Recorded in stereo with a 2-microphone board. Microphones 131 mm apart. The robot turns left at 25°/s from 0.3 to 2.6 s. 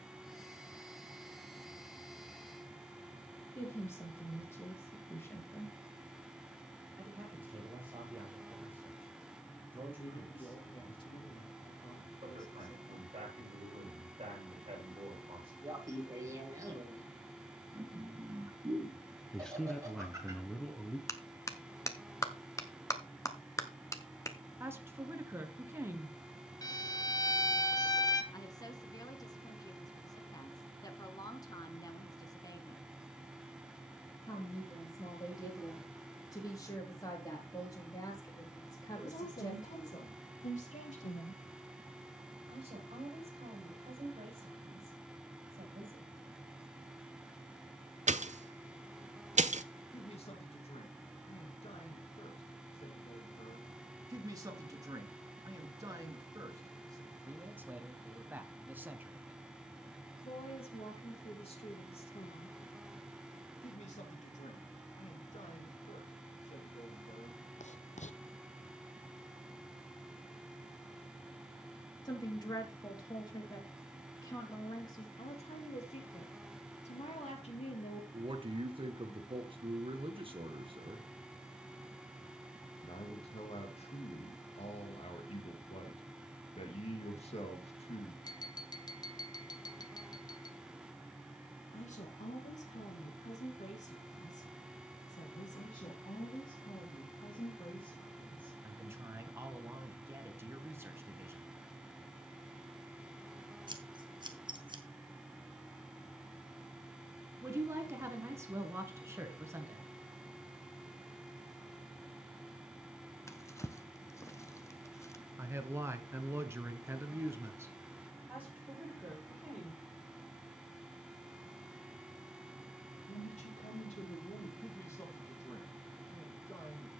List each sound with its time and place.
3.5 s a woman speaking: 20° left (ahead or behind), 3.5 m
7.0 s a man speaking: 15° right (ahead or behind), 6 m
10.0 s a man speaking: 35° left (ahead or behind), 3 m
12.2 s a man speaking: 40° right (ahead or behind), 7 m
15.6 s laughter: 25° right (ahead or behind), 2.0 m
19.3 s a man speaking: 5° left (ahead or behind), 1.3 m
21.1 s a clap: 25° left (ahead or behind), 1.0 m
24.6 s a woman speaking: 15° right (ahead or behind), 1.4 m
26.6 s a violin: 30° left (ahead or behind), 0.8 m
28.3 s a woman speaking: 30° left (ahead or behind), 1.3 m
34.3 s a woman speaking: 30° left (ahead or behind), 4 m
38.9 s a woman speaking: 70° left (ahead or behind), 5.5 m
42.5 s a woman speaking: 50° right (ahead or behind), 8 m
48.1 s a pop: 65° right (ahead or behind), 0.6 m
49.9 s a man speaking: 50° left (ahead or behind), 2 m
54.1 s a man speaking: 25° right (ahead or behind), 2.0 m
57.1 s a man speaking: 15° right (ahead or behind), 1.1 m
60.2 s a woman speaking: 45° left (ahead or behind), 3 m
63.6 s a man speaking: 60° left (ahead or behind), 3 m
67.6 s writing: 65° left (ahead or behind), 0.7 m
72.0 s a woman speaking: 30° left (ahead or behind), 2.5 m
75.2 s a woman speaking: 55° left (ahead or behind), 3 m
78.1 s a man speaking: 40° right (ahead or behind), 1.8 m
82.8 s a man speaking: 50° left (ahead or behind), 2.5 m
88.2 s tapping: 30° left (ahead or behind), 0.7 m
91.7 s a woman speaking: 60° left (ahead or behind), 2.5 m
95.5 s a woman speaking: 40° left (ahead or behind), 3.5 m
98.6 s a man speaking: 20° right (ahead or behind), 1.5 m
103.7 s scissors: 35° right (ahead or behind), 1.3 m
107.4 s a woman speaking: 20° right (ahead or behind), 1.4 m
113.3 s a drawer: 20° left (ahead or behind), 0.8 m
115.4 s a man speaking: 20° right (ahead or behind), 1.2 m
118.3 s a woman speaking: 10° right (ahead or behind), 7.5 m
123.1 s a woman speaking: 65° left (ahead or behind), 4.5 m
124.6 s a man speaking: 20° left (ahead or behind), 3.5 m